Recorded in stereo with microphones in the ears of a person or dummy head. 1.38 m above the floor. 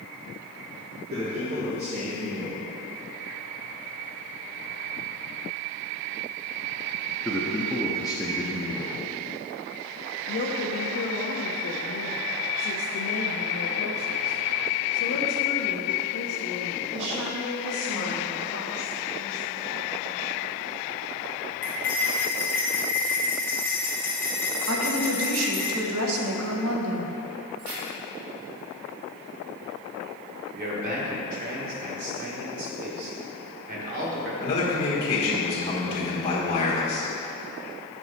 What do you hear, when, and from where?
1.1 s a man speaking: 75° right (ahead or behind), 1.9 m
7.2 s a man speaking: 5° right (ahead or behind), 0.5 m
10.3 s a woman speaking: 65° left (ahead or behind), 0.6 m
16.9 s a woman speaking: 65° right (ahead or behind), 1.3 m
21.6 s cutlery clinking: 15° left (ahead or behind), 1.0 m
24.7 s a woman speaking: 80° right, 0.9 m
27.6 s keys jangling: 80° right, 1.7 m
30.5 s a man speaking: 45° right (ahead or behind), 1.4 m
34.4 s a man speaking: 35° left (ahead or behind), 1.3 m